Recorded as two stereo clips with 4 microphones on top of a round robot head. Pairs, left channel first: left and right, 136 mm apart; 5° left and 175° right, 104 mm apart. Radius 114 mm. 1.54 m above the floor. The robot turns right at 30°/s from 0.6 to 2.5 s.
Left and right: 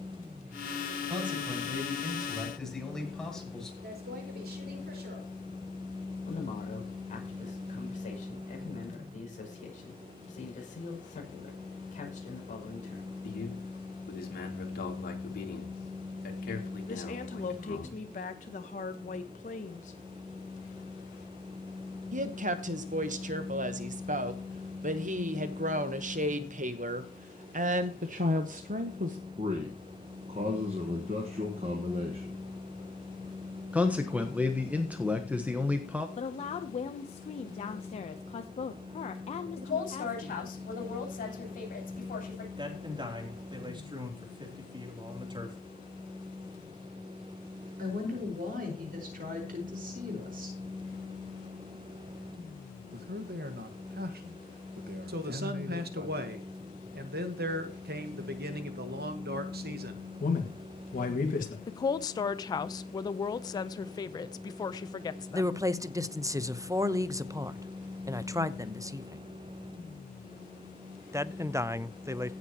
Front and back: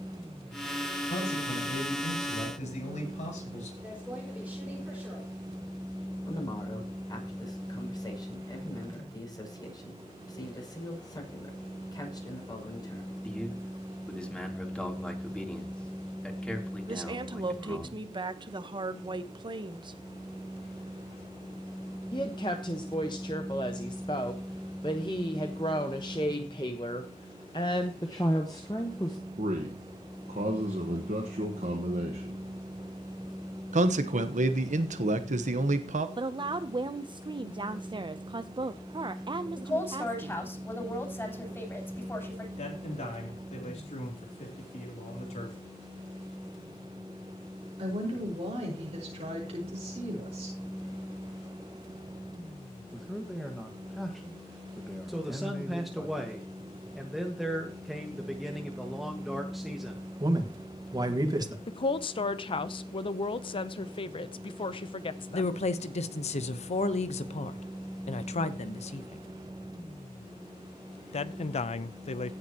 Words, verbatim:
Consequently, intellect is the only possible... There's going to be shooting for sure. On the morrow, after this conversation, every member of the association received a single circular, couched in the following terms. The youth, with his manner of dog-like obedience, sat carefully down. This antelope like takes me back to the hard white plains. He had kept his voice cheerful as he spoke, but he had grown a shade paler, and the child's strength was three, causes of industrial combination. Consequently, the intellect is the only pop. But a loud wailing scream downstairs caused both her and Mister Cold Storage House, where the world sends her favorites before she forgets. Dead and dying, they lay strewn for fifty feet along the turf. I wonder why he has tried to deceive us. With her they are not passionate, but they are. So the sun passed away, and then there came the beginning of the long dark season. Woman, why revisit? The cold storage house where the world sends her favorites before she forgets them. They were placed at distances of four leagues apart, and I tried them this evening. Dead and dying, they lay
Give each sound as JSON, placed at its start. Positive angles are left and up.
{"t": 1.1, "sound": "a man speaking", "azimuth_deg": -40, "distance_m": 6.5}
{"t": 3.8, "sound": "a woman speaking", "azimuth_deg": -100, "distance_m": 5.0}
{"t": 6.2, "sound": "a man speaking", "azimuth_deg": 55, "distance_m": 6.5}
{"t": 13.2, "sound": "a man speaking", "azimuth_deg": 85, "distance_m": 3.5}
{"t": 16.9, "sound": "a woman speaking", "azimuth_deg": 140, "distance_m": 1.1}
{"t": 22.1, "sound": "a woman speaking", "azimuth_deg": -60, "distance_m": 1.0}
{"t": 28.0, "sound": "a woman speaking", "azimuth_deg": -70, "distance_m": 0.7}
{"t": 29.4, "sound": "a man speaking", "azimuth_deg": -145, "distance_m": 1.3}
{"t": 33.7, "sound": "a man speaking", "azimuth_deg": -175, "distance_m": 1.1}
{"t": 36.2, "sound": "a woman speaking", "azimuth_deg": 135, "distance_m": 0.8}
{"t": 39.6, "sound": "a woman speaking", "azimuth_deg": 70, "distance_m": 8.0}
{"t": 42.6, "sound": "a man speaking", "azimuth_deg": -35, "distance_m": 3.0}
{"t": 47.8, "sound": "a woman speaking", "azimuth_deg": -130, "distance_m": 5.0}
{"t": 52.9, "sound": "a man speaking", "azimuth_deg": -85, "distance_m": 1.6}
{"t": 55.1, "sound": "a man speaking", "azimuth_deg": -90, "distance_m": 1.5}
{"t": 60.2, "sound": "a man speaking", "azimuth_deg": 130, "distance_m": 1.7}
{"t": 61.7, "sound": "a woman speaking", "azimuth_deg": 30, "distance_m": 0.7}
{"t": 65.3, "sound": "a woman speaking", "azimuth_deg": -20, "distance_m": 1.0}
{"t": 71.1, "sound": "a man speaking", "azimuth_deg": -20, "distance_m": 0.6}